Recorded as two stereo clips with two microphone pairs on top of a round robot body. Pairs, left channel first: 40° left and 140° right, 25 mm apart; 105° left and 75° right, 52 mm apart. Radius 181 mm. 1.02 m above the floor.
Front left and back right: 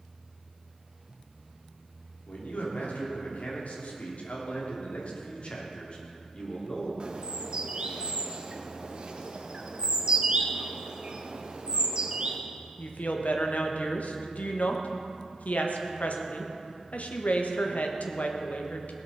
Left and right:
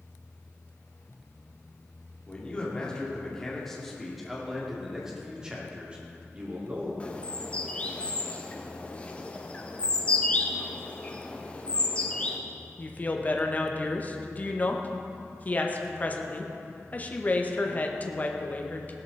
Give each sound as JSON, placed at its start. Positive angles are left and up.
{"t": 2.3, "sound": "a man speaking", "azimuth_deg": 35, "distance_m": 3.0}
{"t": 7.0, "sound": "a bird", "azimuth_deg": 170, "distance_m": 1.1}
{"t": 12.8, "sound": "a woman speaking", "azimuth_deg": 45, "distance_m": 1.7}